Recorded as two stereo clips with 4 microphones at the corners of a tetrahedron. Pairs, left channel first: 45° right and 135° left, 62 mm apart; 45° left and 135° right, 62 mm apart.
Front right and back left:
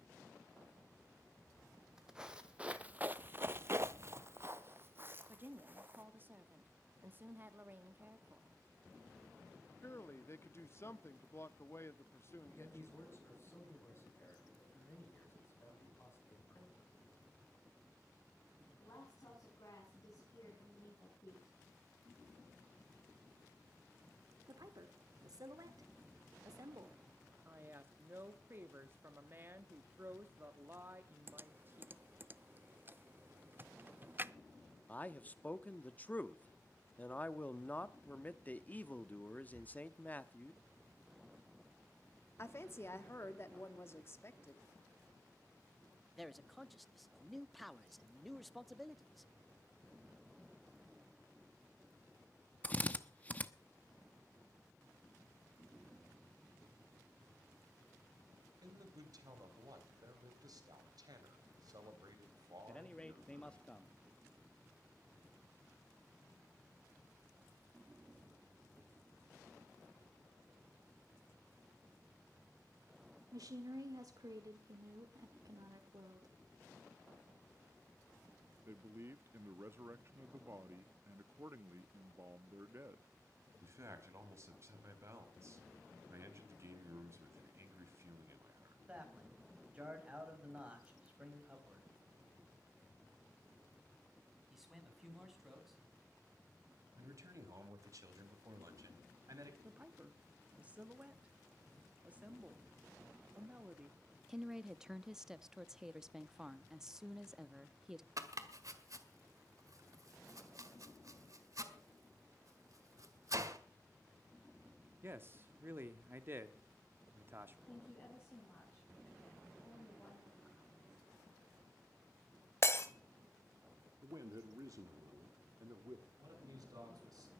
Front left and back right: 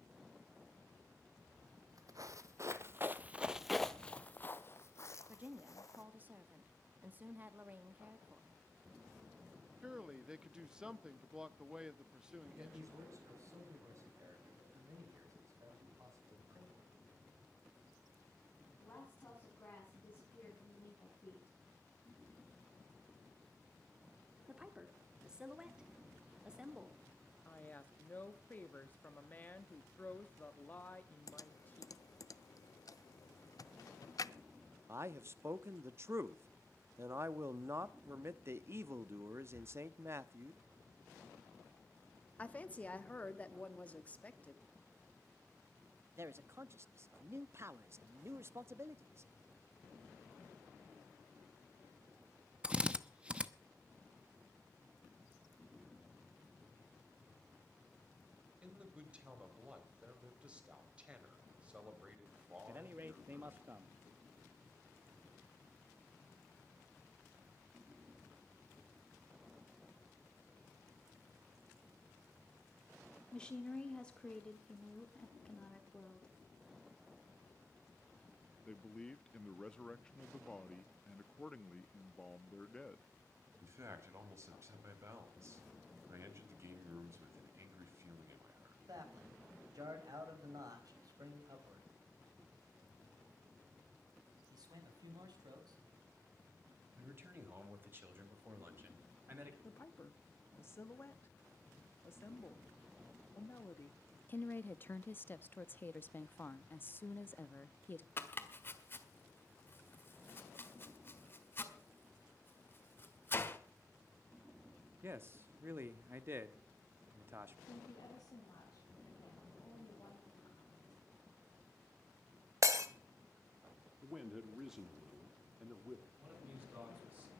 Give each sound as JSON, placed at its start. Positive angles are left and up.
{"t": 1.4, "sound": "footsteps", "azimuth_deg": -140, "distance_m": 1.7}
{"t": 5.3, "sound": "a woman speaking", "azimuth_deg": 175, "distance_m": 0.9}
{"t": 9.8, "sound": "a man speaking", "azimuth_deg": -60, "distance_m": 0.7}
{"t": 12.6, "sound": "a man speaking", "azimuth_deg": -95, "distance_m": 5.5}
{"t": 18.8, "sound": "a woman speaking", "azimuth_deg": -15, "distance_m": 6.0}
{"t": 24.5, "sound": "a woman speaking", "azimuth_deg": 150, "distance_m": 1.3}
{"t": 27.4, "sound": "a woman speaking", "azimuth_deg": 95, "distance_m": 1.0}
{"t": 31.3, "sound": "typing on a keyboard", "azimuth_deg": 75, "distance_m": 0.5}
{"t": 34.9, "sound": "a man speaking", "azimuth_deg": -100, "distance_m": 0.8}
{"t": 39.5, "sound": "breathing", "azimuth_deg": 170, "distance_m": 2.0}
{"t": 42.4, "sound": "a woman speaking", "azimuth_deg": -15, "distance_m": 1.2}
{"t": 46.2, "sound": "a man speaking", "azimuth_deg": -135, "distance_m": 0.6}
{"t": 52.6, "sound": "a drill", "azimuth_deg": -80, "distance_m": 0.9}
{"t": 58.6, "sound": "a man speaking", "azimuth_deg": 155, "distance_m": 3.5}
{"t": 62.7, "sound": "a man speaking", "azimuth_deg": -105, "distance_m": 0.6}
{"t": 73.3, "sound": "a woman speaking", "azimuth_deg": 120, "distance_m": 1.4}
{"t": 78.7, "sound": "a man speaking", "azimuth_deg": 115, "distance_m": 0.6}
{"t": 83.6, "sound": "a man speaking", "azimuth_deg": 180, "distance_m": 3.5}
{"t": 88.9, "sound": "a man speaking", "azimuth_deg": -155, "distance_m": 4.5}
{"t": 94.5, "sound": "a man speaking", "azimuth_deg": -140, "distance_m": 4.5}
{"t": 97.0, "sound": "a man speaking", "azimuth_deg": 170, "distance_m": 3.5}
{"t": 99.6, "sound": "a woman speaking", "azimuth_deg": 75, "distance_m": 0.9}
{"t": 104.3, "sound": "a woman speaking", "azimuth_deg": 60, "distance_m": 0.6}
{"t": 108.2, "sound": "chopping", "azimuth_deg": 100, "distance_m": 1.8}
{"t": 115.0, "sound": "a man speaking", "azimuth_deg": 180, "distance_m": 0.9}
{"t": 117.7, "sound": "a woman speaking", "azimuth_deg": 10, "distance_m": 4.0}
{"t": 122.6, "sound": "breaking glass", "azimuth_deg": -95, "distance_m": 1.8}
{"t": 124.0, "sound": "a man speaking", "azimuth_deg": 145, "distance_m": 1.5}
{"t": 126.2, "sound": "a man speaking", "azimuth_deg": 165, "distance_m": 7.0}